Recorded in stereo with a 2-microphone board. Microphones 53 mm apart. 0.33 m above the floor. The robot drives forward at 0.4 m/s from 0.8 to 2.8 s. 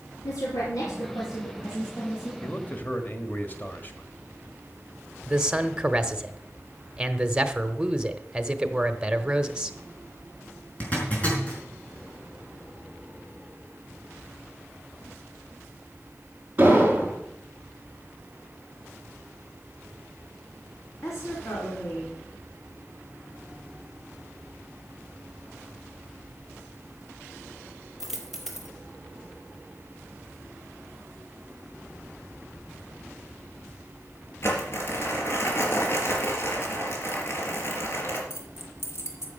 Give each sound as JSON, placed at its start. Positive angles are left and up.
{"t": 0.2, "sound": "a woman speaking", "side_deg": 80, "distance_m": 6.0}
{"t": 2.4, "sound": "a man speaking", "side_deg": 35, "distance_m": 1.3}
{"t": 5.3, "sound": "a man speaking", "side_deg": -15, "distance_m": 1.0}
{"t": 10.8, "sound": "a zipper", "side_deg": 30, "distance_m": 4.5}
{"t": 16.6, "sound": "an explosion", "side_deg": -30, "distance_m": 5.5}
{"t": 21.0, "sound": "a woman speaking", "side_deg": 70, "distance_m": 3.0}
{"t": 28.0, "sound": "a dropped coin", "side_deg": -10, "distance_m": 2.0}
{"t": 34.4, "sound": "crumpling", "side_deg": 45, "distance_m": 4.0}
{"t": 38.3, "sound": "keys jangling", "side_deg": 50, "distance_m": 2.0}